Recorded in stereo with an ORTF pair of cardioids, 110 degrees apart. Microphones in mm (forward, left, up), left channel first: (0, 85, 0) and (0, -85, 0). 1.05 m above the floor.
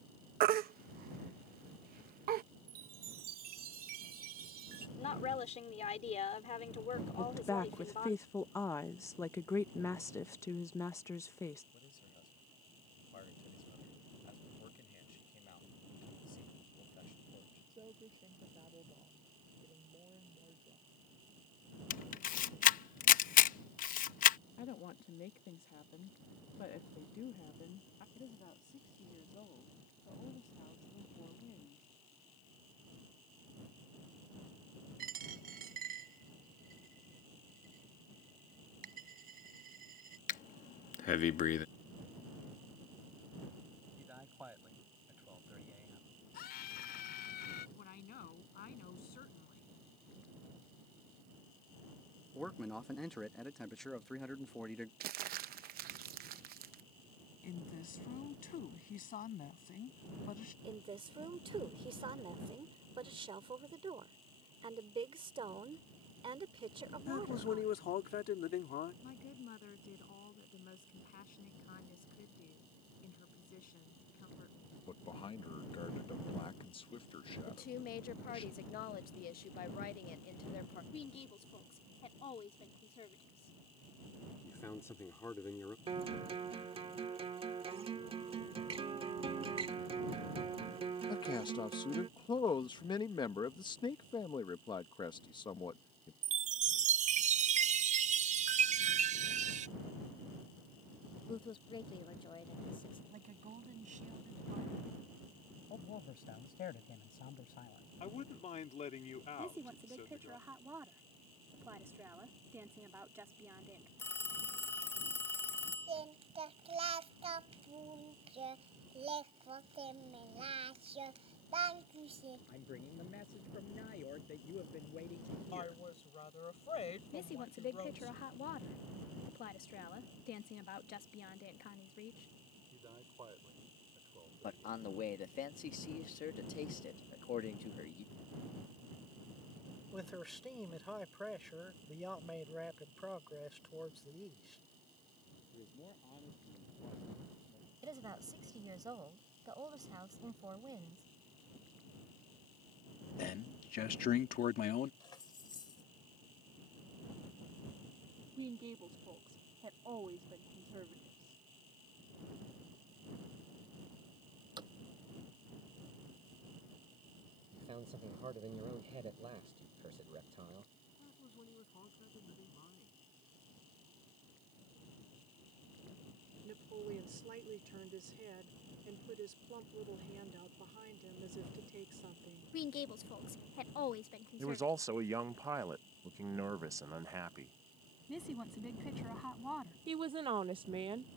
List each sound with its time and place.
0.4 s a baby crying: 60° right
2.7 s a chime: 65° right
5.0 s a woman speaking: 40° left
7.2 s a woman speaking: 15° left
11.7 s a man speaking: 60° left
17.7 s a woman speaking: 25° right
21.9 s a camera shutter: 55° left
24.6 s a woman speaking: 65° left
28.1 s a woman speaking: 45° left
35.0 s a dropped coin: 60° right
40.3 s breathing: 50° left
44.0 s a man speaking: 10° right
46.3 s a scream: 70° left
47.8 s a woman speaking: 60° left
52.4 s a man speaking: straight ahead
55.0 s crumpling: 65° right
57.4 s a woman speaking: 55° left
60.6 s a woman speaking: 30° right
67.1 s a man speaking: 65° left
69.0 s a woman speaking: 55° left
74.9 s a man speaking: 30° left
77.5 s a woman speaking: 65° left
80.9 s a woman speaking: 40° left
84.4 s a man speaking: 15° left
85.9 s a guitar: 35° right
91.1 s a man speaking: 25° left
96.2 s a chime: 45° right
101.3 s a woman speaking: 30° left
103.1 s a woman speaking: 45° right
105.7 s a man speaking: 60° left
108.0 s a man speaking: 45° left
109.4 s a woman speaking: 15° right
114.0 s a phone ringing: 15° left
115.9 s singing: 35° right
122.5 s a man speaking: 60° left
125.5 s a woman speaking: 40° left
127.1 s a woman speaking: 60° left
132.7 s a man speaking: 30° right
134.4 s a man speaking: 50° left
139.9 s a man speaking: straight ahead
145.5 s a man speaking: 25° left
147.8 s a woman speaking: 20° right
153.2 s a man speaking: 60° left
155.0 s keys jangling: 25° left
158.4 s a woman speaking: 30° right
164.6 s hammering: 25° right
167.5 s a man speaking: 35° right
171.0 s a man speaking: 35° left
176.4 s a woman speaking: 60° right
182.5 s a woman speaking: 60° left
184.4 s a man speaking: 20° right
188.1 s a woman speaking: straight ahead
189.9 s a woman speaking: 30° right